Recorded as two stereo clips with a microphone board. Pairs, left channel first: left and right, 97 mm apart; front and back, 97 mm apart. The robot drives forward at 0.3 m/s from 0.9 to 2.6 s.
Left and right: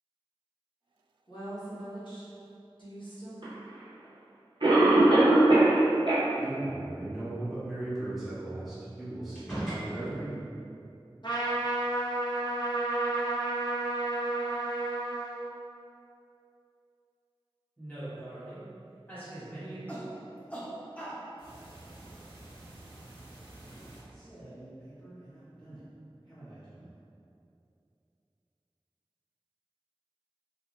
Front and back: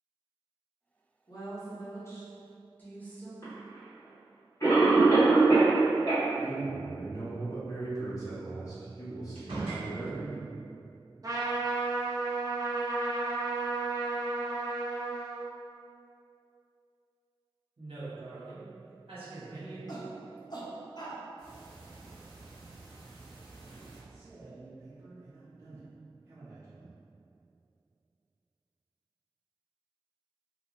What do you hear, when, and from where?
1.3 s a woman speaking: 50° left, 1.1 m; by 3.3 s 70° left, 0.9 m
3.4 s a cough: 55° right, 0.7 m
6.4 s a man speaking: straight ahead, 1.0 m
9.3 s a door slam: 175° left, 1.4 m
11.2 s a trumpet: 130° left, 0.6 m
17.8 s a woman speaking: 165° left, 1.4 m
19.9 s a shout: 20° left, 0.7 m
21.4 s ticking: 85° left, 1.2 m
24.1 s a man speaking: 125° left, 1.2 m